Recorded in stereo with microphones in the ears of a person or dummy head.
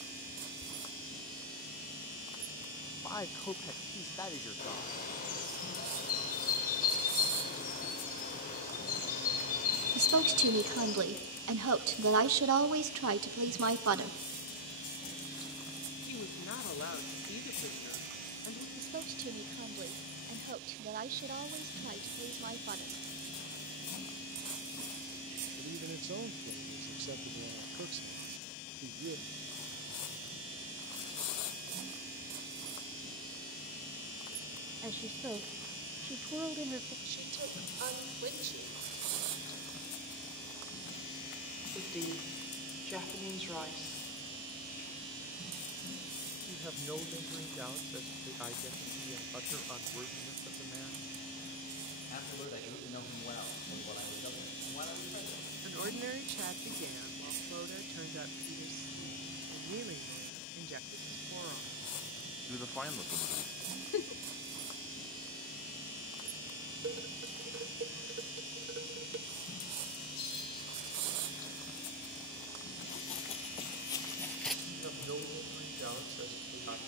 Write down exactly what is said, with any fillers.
Five kopeck piece, that is your god. He spoke to me kindly and hoped that I should always try to please my father. He was not allowed to see the prisoner, and he spoke to me kindly and hoped that I should always try to please my father. But even its own flavor is acceptable in our cook's hands. He really As she spoke, she twirled in her face. She took unflinching. Indeed, Japanese rice. You have no lingering doubts as to the identity and utter unworthiness of the man? Afterward, I got to know him well, and what I was governor, and while I was president. An ordinary chat began while Clodagh turned up Peter's sleeve, and kneeling there, injected his forearm. He was a fine-looking dude.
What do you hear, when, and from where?
0.6 s a door slam: 25° left (ahead or behind), 0.5 m
2.9 s a man speaking: 15° left (ahead or behind), 0.7 m
4.6 s a bird: 45° left (ahead or behind), 7.5 m
9.9 s a woman speaking: 85° right, 2.5 m
16.1 s a woman speaking: 75° left (ahead or behind), 2.5 m
18.8 s a woman speaking: 50° right (ahead or behind), 1.0 m
25.6 s a man speaking: 60° right (ahead or behind), 0.8 m
34.8 s a woman speaking: 10° right (ahead or behind), 0.8 m
37.0 s a woman speaking: 65° right (ahead or behind), 5 m
41.8 s a woman speaking: centre (ahead or behind), 5.5 m
46.5 s a woman speaking: 5° right (ahead or behind), 0.7 m
52.1 s a man speaking: 40° left (ahead or behind), 8.5 m
55.6 s a woman speaking: 60° right (ahead or behind), 0.7 m
62.5 s a man speaking: 5° left (ahead or behind), 0.6 m
63.9 s a giggle: 65° left (ahead or behind), 0.7 m
66.8 s dishes clattering: 65° right (ahead or behind), 1.8 m
70.2 s a bell: 50° left (ahead or behind), 7.5 m
72.9 s running footsteps: 40° left (ahead or behind), 3.5 m; by 74.5 s 5° right (ahead or behind), 2.0 m
74.7 s a woman speaking: 80° right, 6 m